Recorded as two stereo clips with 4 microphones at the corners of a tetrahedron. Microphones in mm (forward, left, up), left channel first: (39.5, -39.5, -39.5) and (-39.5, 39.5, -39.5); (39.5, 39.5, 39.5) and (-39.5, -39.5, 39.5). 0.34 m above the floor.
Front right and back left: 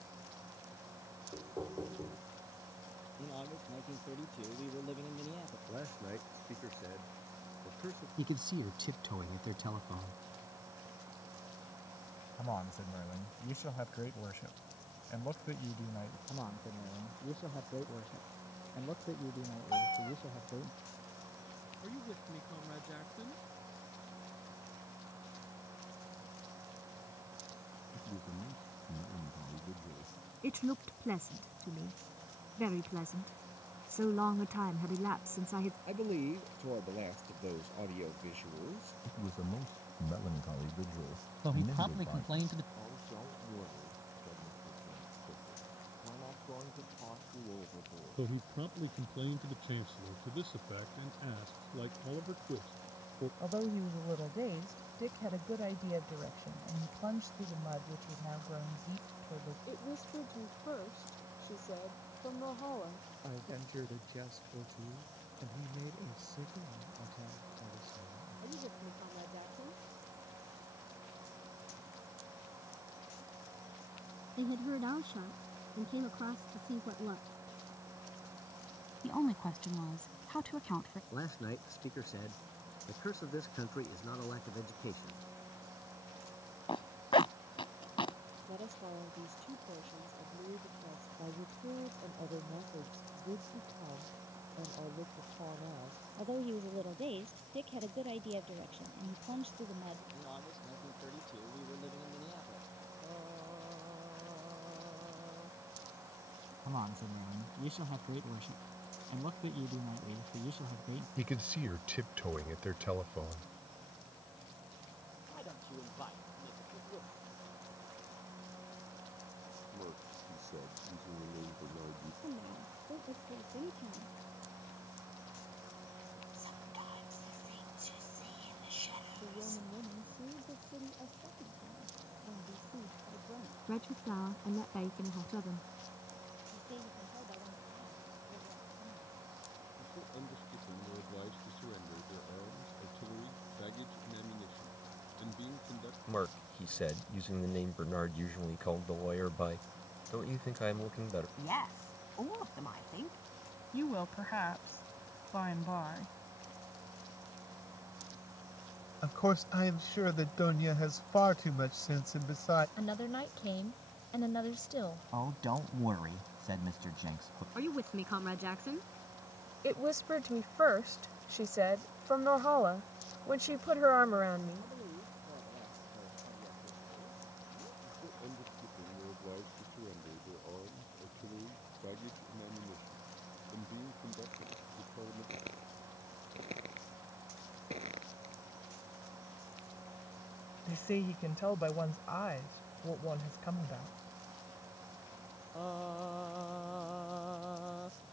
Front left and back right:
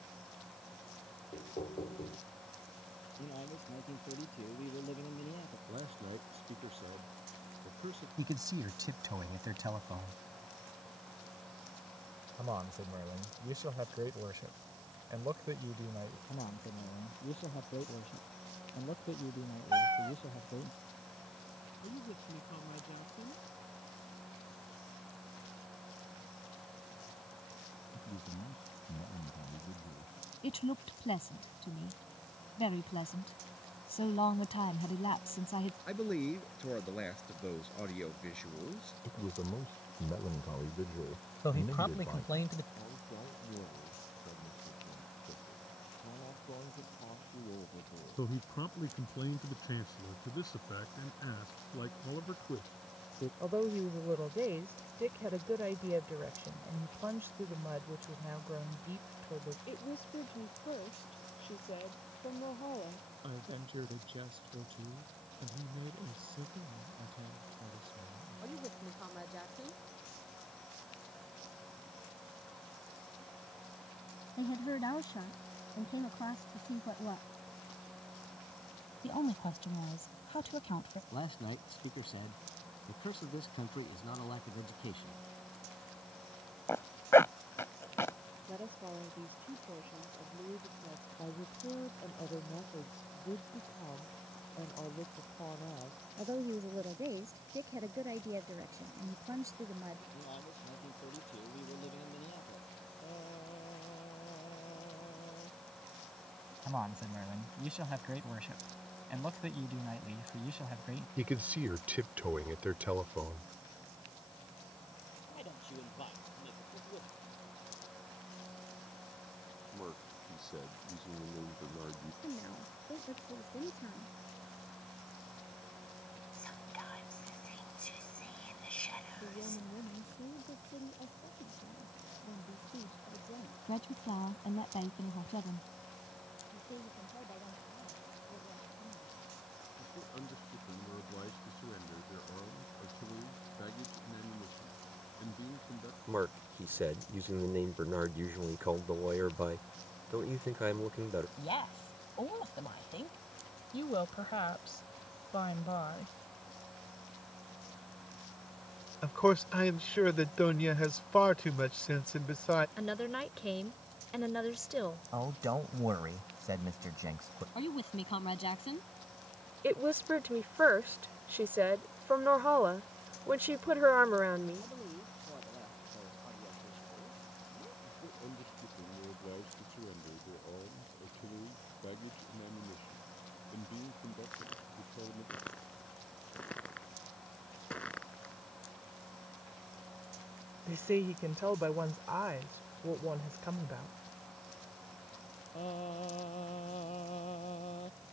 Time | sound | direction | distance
1.3 | knocking | 65° left | ?
3.2 | a man speaking | 40° left | ?
5.7 | a man speaking | 160° right | ?
8.2 | a man speaking | 175° left | ?
12.4 | a man speaking | 100° right | ?
16.3 | a man speaking | 35° left | ?
19.7 | a cat meowing | 90° right | ?
21.8 | a woman speaking | 30° left | ?
27.9 | a man speaking | 30° left | ?
30.4 | a woman speaking | 65° left | ?
35.9 | a man speaking | 130° left | ?
39.0 | a man speaking | 10° right | ?
41.4 | a man speaking | 100° left | ?
42.8 | a man speaking | 30° left | ?
48.2 | a man speaking | 100° left | ?
53.4 | a woman speaking | 170° left | ?
59.7 | a woman speaking | 15° left | ?
63.2 | a woman speaking | 170° right | ?
68.4 | a woman speaking | 135° left | ?
74.4 | a woman speaking | 95° left | ?
79.0 | a woman speaking | 35° left | ?
81.1 | a man speaking | 10° left | ?
86.7 | a zipper | 20° right | ?
88.5 | a woman speaking | 150° left | ?
91.2 | a woman speaking | 110° left | ?
96.2 | a woman speaking | 165° left | ?
100.1 | a man speaking | 40° left | ?
103.0 | singing | 85° left | ?
106.7 | a man speaking | 145° left | ?
111.2 | a man speaking | straight behind | ?
115.3 | a man speaking | 25° left | ?
119.7 | a man speaking | 140° left | ?
122.2 | a woman speaking | 110° left | ?
126.3 | whispering | 125° left | ?
129.2 | a woman speaking | 60° left | ?
133.7 | a woman speaking | 35° left | ?
136.5 | a woman speaking | 100° left | ?
139.8 | a man speaking | 5° right | ?
146.1 | a man speaking | 100° right | ?
151.4 | a woman speaking | 20° left | ?
153.7 | a woman speaking | 20° left | ?
159.0 | a man speaking | 30° right | ?
162.8 | a woman speaking | 50° right | ?
165.1 | a man speaking | 175° left | ?
167.6 | a woman speaking | 65° left | ?
169.6 | a woman speaking | 170° left | ?
174.6 | a man speaking | 140° left | ?
177.8 | a man speaking | 75° left | ?
184.2 | a crack | 120° left | ?
190.7 | a woman speaking | 90° right | ?
195.6 | singing | 50° left | ?